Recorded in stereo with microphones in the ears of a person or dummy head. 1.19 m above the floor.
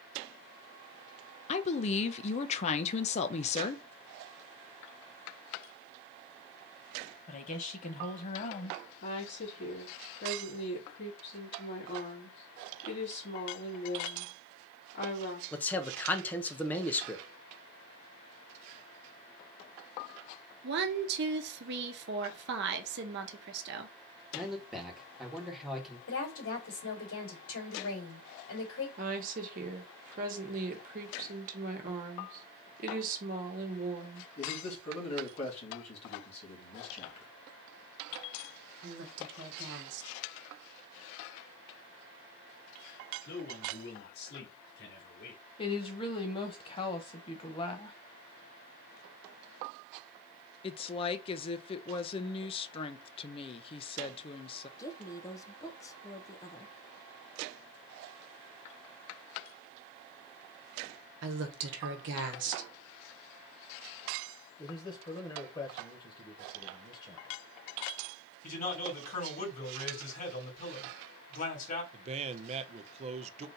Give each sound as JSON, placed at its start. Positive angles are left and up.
{"t": 1.5, "sound": "a woman speaking", "side_deg": 40, "distance_m": 0.6}
{"t": 7.3, "sound": "a woman speaking", "side_deg": 35, "distance_m": 0.9}
{"t": 9.0, "sound": "a woman speaking", "side_deg": 60, "distance_m": 2.5}
{"t": 15.5, "sound": "a man speaking", "side_deg": 15, "distance_m": 0.7}
{"t": 20.6, "sound": "a woman speaking", "side_deg": -55, "distance_m": 0.9}
{"t": 24.3, "sound": "a man speaking", "side_deg": 0, "distance_m": 1.3}
{"t": 26.1, "sound": "a woman speaking", "side_deg": 80, "distance_m": 2.5}
{"t": 29.0, "sound": "a woman speaking", "side_deg": -45, "distance_m": 1.4}
{"t": 34.4, "sound": "a man speaking", "side_deg": 40, "distance_m": 2.5}
{"t": 38.8, "sound": "a woman speaking", "side_deg": -60, "distance_m": 1.3}
{"t": 43.2, "sound": "a man speaking", "side_deg": 60, "distance_m": 2.5}
{"t": 45.6, "sound": "a woman speaking", "side_deg": 30, "distance_m": 0.9}
{"t": 50.6, "sound": "a woman speaking", "side_deg": 35, "distance_m": 0.6}
{"t": 54.8, "sound": "a woman speaking", "side_deg": 20, "distance_m": 0.8}
{"t": 61.2, "sound": "a woman speaking", "side_deg": -60, "distance_m": 1.1}
{"t": 64.6, "sound": "a man speaking", "side_deg": 25, "distance_m": 0.8}
{"t": 68.4, "sound": "a man speaking", "side_deg": 50, "distance_m": 3.0}
{"t": 71.9, "sound": "a man speaking", "side_deg": -35, "distance_m": 0.5}